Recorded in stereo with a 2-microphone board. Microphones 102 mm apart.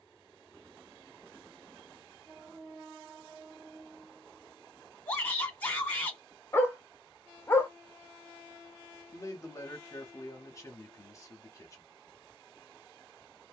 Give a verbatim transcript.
He laid the letter carefully on the chimney-piece of the kitchen.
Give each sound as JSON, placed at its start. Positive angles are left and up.
{"t": 5.1, "sound": "a shout", "side_deg": 20, "distance_m": 1.4}
{"t": 6.5, "sound": "a dog barking", "side_deg": 25, "distance_m": 0.6}
{"t": 9.1, "sound": "a man speaking", "side_deg": 30, "distance_m": 1.0}